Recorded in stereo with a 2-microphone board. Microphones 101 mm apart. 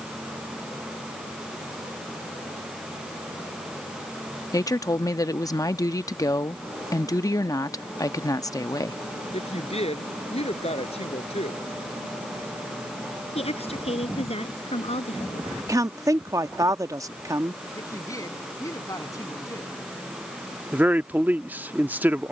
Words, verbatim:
Nature told me that it was my duty to go, and duty or not, I could not stay away. If you did, you'd have got a tingle too. He extricated his ex from Alden. Can't think why father doesn't come. If you did, you'd have got a tingle too. The very police, instead of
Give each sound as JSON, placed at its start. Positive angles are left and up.
{"t": 4.5, "sound": "a woman speaking", "side_deg": 35}
{"t": 9.3, "sound": "a woman speaking", "side_deg": 85}
{"t": 13.3, "sound": "a woman speaking", "side_deg": 85}
{"t": 15.7, "sound": "a woman speaking", "side_deg": -35}
{"t": 17.8, "sound": "a woman speaking", "side_deg": 35}
{"t": 20.7, "sound": "a man speaking", "side_deg": -15}